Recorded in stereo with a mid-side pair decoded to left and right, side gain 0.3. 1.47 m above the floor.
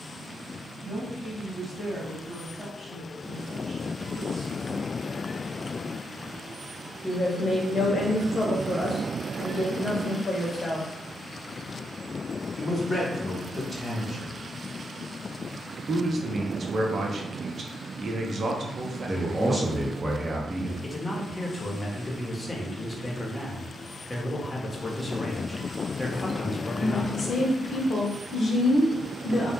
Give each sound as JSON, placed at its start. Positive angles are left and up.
{"t": 0.8, "sound": "a woman speaking", "azimuth_deg": -45, "distance_m": 1.0}
{"t": 7.0, "sound": "a woman speaking", "azimuth_deg": 35, "distance_m": 0.8}
{"t": 12.6, "sound": "a man speaking", "azimuth_deg": 40, "distance_m": 0.6}
{"t": 15.9, "sound": "a man speaking", "azimuth_deg": -55, "distance_m": 0.5}
{"t": 19.0, "sound": "a man speaking", "azimuth_deg": -20, "distance_m": 0.5}
{"t": 20.8, "sound": "a man speaking", "azimuth_deg": 30, "distance_m": 0.7}
{"t": 26.8, "sound": "a woman speaking", "azimuth_deg": 70, "distance_m": 0.7}